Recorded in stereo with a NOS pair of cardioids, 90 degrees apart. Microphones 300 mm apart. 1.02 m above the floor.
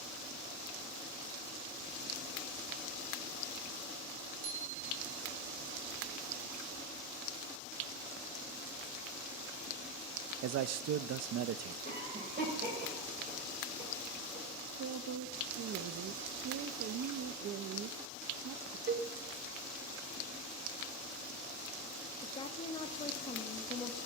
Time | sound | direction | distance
4.4 | a bicycle bell | 60° right | 4.5 m
10.4 | a man speaking | 60° right | 0.6 m
11.8 | a cough | 30° right | 5.5 m
14.7 | a woman speaking | 65° right | 0.9 m
18.9 | a cowbell | 40° right | 1.0 m
22.2 | a woman speaking | 20° left | 1.6 m